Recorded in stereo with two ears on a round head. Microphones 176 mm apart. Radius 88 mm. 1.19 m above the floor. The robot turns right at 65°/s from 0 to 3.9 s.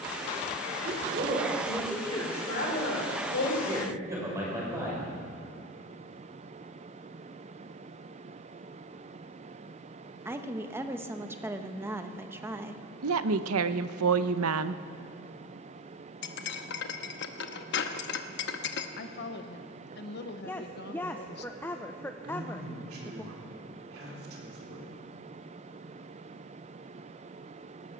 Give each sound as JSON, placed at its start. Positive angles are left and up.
{"t": 0.8, "sound": "a woman speaking", "azimuth_deg": -65, "distance_m": 4.5}
{"t": 3.6, "sound": "a man speaking", "side_deg": -30, "distance_m": 6.0}
{"t": 10.2, "sound": "a woman speaking", "side_deg": -10, "distance_m": 1.0}
{"t": 13.0, "sound": "a woman speaking", "side_deg": -80, "distance_m": 0.7}
{"t": 16.2, "sound": "cutlery clinking", "side_deg": 60, "distance_m": 0.9}
{"t": 19.0, "sound": "a woman speaking", "side_deg": 60, "distance_m": 1.1}
{"t": 20.5, "sound": "a woman speaking", "side_deg": 10, "distance_m": 0.5}
{"t": 22.2, "sound": "a man speaking", "side_deg": -85, "distance_m": 4.0}